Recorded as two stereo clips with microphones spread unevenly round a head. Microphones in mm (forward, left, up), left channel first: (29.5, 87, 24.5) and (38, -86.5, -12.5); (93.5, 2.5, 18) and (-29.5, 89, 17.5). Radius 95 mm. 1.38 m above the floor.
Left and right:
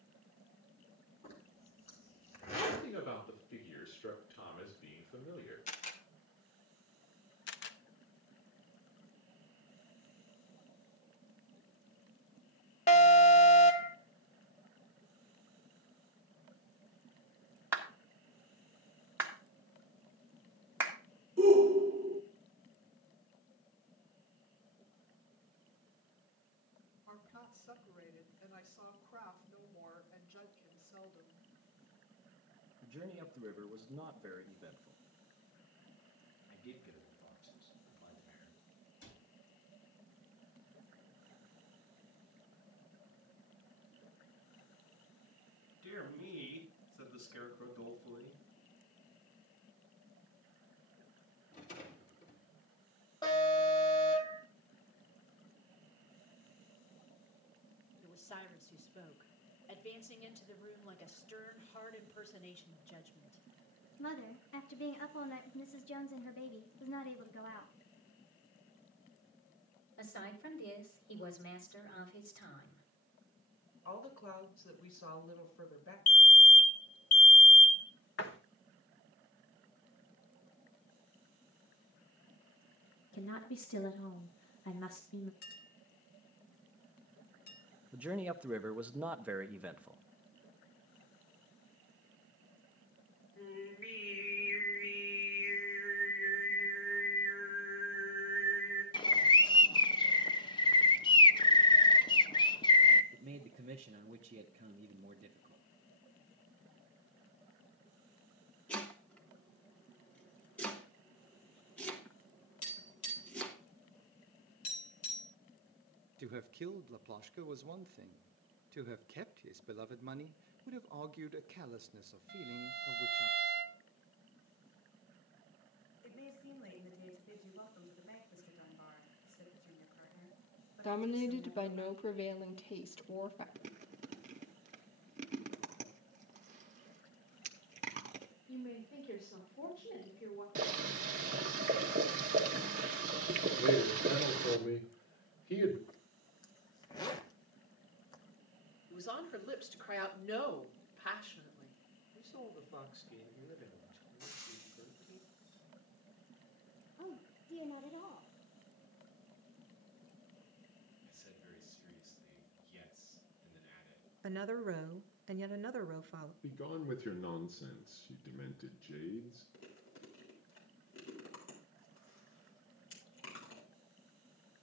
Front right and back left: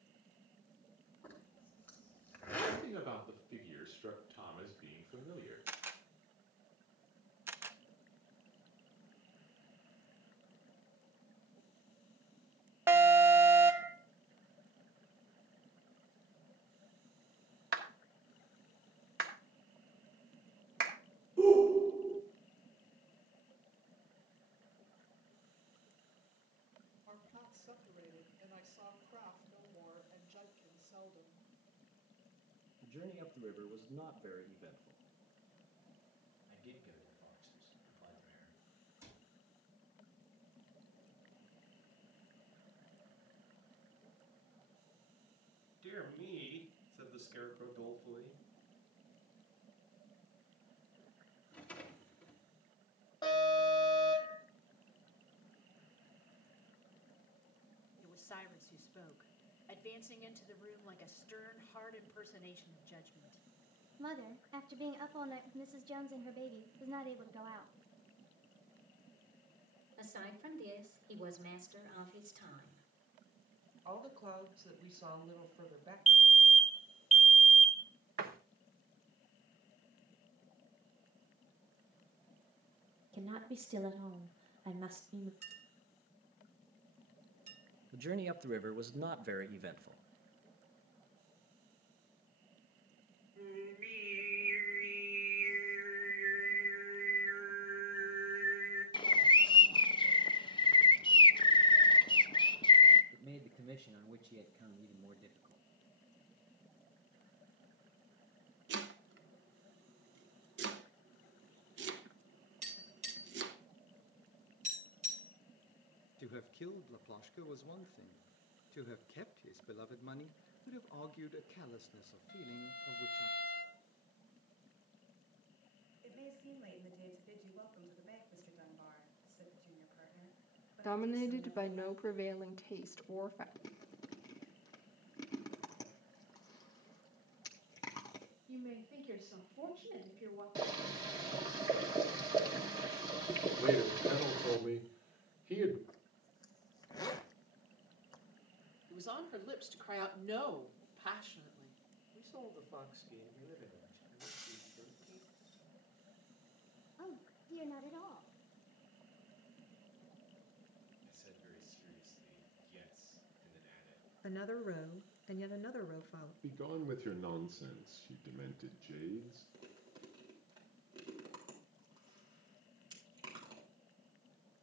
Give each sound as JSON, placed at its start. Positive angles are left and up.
{"t": 1.2, "sound": "a zipper", "azimuth_deg": 40, "distance_m": 3.5}
{"t": 2.7, "sound": "a man speaking", "azimuth_deg": 90, "distance_m": 3.0}
{"t": 5.7, "sound": "a camera shutter", "azimuth_deg": 70, "distance_m": 1.1}
{"t": 7.5, "sound": "a camera shutter", "azimuth_deg": 70, "distance_m": 0.6}
{"t": 12.9, "sound": "an alarm", "azimuth_deg": 75, "distance_m": 0.7}
{"t": 17.7, "sound": "a clap", "azimuth_deg": -170, "distance_m": 1.3}
{"t": 21.4, "sound": "a shout", "azimuth_deg": -140, "distance_m": 1.2}
{"t": 27.1, "sound": "a woman speaking", "azimuth_deg": 110, "distance_m": 3.5}
{"t": 32.8, "sound": "a man speaking", "azimuth_deg": -160, "distance_m": 1.0}
{"t": 36.5, "sound": "a man speaking", "azimuth_deg": 100, "distance_m": 8.0}
{"t": 39.0, "sound": "a cupboard door", "azimuth_deg": 70, "distance_m": 7.5}
{"t": 45.8, "sound": "a man speaking", "azimuth_deg": 100, "distance_m": 8.0}
{"t": 51.5, "sound": "a rattle", "azimuth_deg": 45, "distance_m": 2.5}
{"t": 53.2, "sound": "an alarm", "azimuth_deg": 25, "distance_m": 9.5}
{"t": 58.0, "sound": "a woman speaking", "azimuth_deg": 40, "distance_m": 2.0}
{"t": 64.0, "sound": "a woman speaking", "azimuth_deg": 85, "distance_m": 2.0}
{"t": 70.0, "sound": "a woman speaking", "azimuth_deg": 120, "distance_m": 4.0}
{"t": 73.8, "sound": "a woman speaking", "azimuth_deg": 90, "distance_m": 4.0}
{"t": 76.1, "sound": "a fire alarm", "azimuth_deg": 55, "distance_m": 1.2}
{"t": 78.2, "sound": "a door slam", "azimuth_deg": 120, "distance_m": 1.2}
{"t": 83.1, "sound": "a woman speaking", "azimuth_deg": 90, "distance_m": 1.4}
{"t": 85.4, "sound": "a clink", "azimuth_deg": 105, "distance_m": 1.4}
{"t": 87.9, "sound": "a man speaking", "azimuth_deg": -170, "distance_m": 0.6}
{"t": 93.3, "sound": "singing", "azimuth_deg": 120, "distance_m": 5.0}
{"t": 98.9, "sound": "a bird", "azimuth_deg": 25, "distance_m": 0.7}
{"t": 103.1, "sound": "a man speaking", "azimuth_deg": -145, "distance_m": 0.7}
{"t": 108.7, "sound": "chopping", "azimuth_deg": 175, "distance_m": 0.8}
{"t": 112.6, "sound": "tapping", "azimuth_deg": 105, "distance_m": 7.0}
{"t": 116.2, "sound": "a man speaking", "azimuth_deg": -55, "distance_m": 0.5}
{"t": 122.3, "sound": "a violin", "azimuth_deg": -60, "distance_m": 0.9}
{"t": 126.0, "sound": "a woman speaking", "azimuth_deg": 125, "distance_m": 5.0}
{"t": 130.8, "sound": "a woman speaking", "azimuth_deg": 40, "distance_m": 1.2}
{"t": 133.6, "sound": "chewing", "azimuth_deg": -75, "distance_m": 0.9}
{"t": 138.5, "sound": "a woman speaking", "azimuth_deg": 140, "distance_m": 3.0}
{"t": 140.6, "sound": "boiling", "azimuth_deg": -145, "distance_m": 1.2}
{"t": 143.6, "sound": "a man speaking", "azimuth_deg": 65, "distance_m": 3.5}
{"t": 145.9, "sound": "a zipper", "azimuth_deg": 30, "distance_m": 0.9}
{"t": 148.9, "sound": "a woman speaking", "azimuth_deg": 95, "distance_m": 3.5}
{"t": 152.1, "sound": "a man speaking", "azimuth_deg": 70, "distance_m": 3.0}
{"t": 154.2, "sound": "frying", "azimuth_deg": 55, "distance_m": 3.5}
{"t": 157.0, "sound": "a woman speaking", "azimuth_deg": 30, "distance_m": 1.1}
{"t": 161.1, "sound": "a man speaking", "azimuth_deg": 120, "distance_m": 7.0}
{"t": 164.2, "sound": "a woman speaking", "azimuth_deg": -70, "distance_m": 0.6}
{"t": 166.4, "sound": "a man speaking", "azimuth_deg": 135, "distance_m": 1.0}
{"t": 169.5, "sound": "chewing", "azimuth_deg": 85, "distance_m": 3.5}